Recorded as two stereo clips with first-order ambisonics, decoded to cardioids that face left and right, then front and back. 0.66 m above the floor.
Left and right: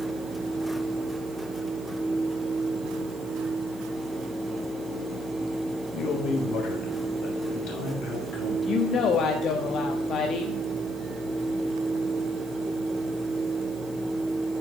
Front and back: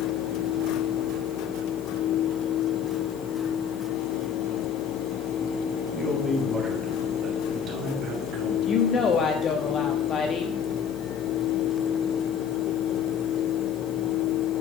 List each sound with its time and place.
5.9 s a man speaking: 70° left, 1.3 m; by 8.6 s 135° left, 2.5 m
8.7 s a woman speaking: 50° left, 0.7 m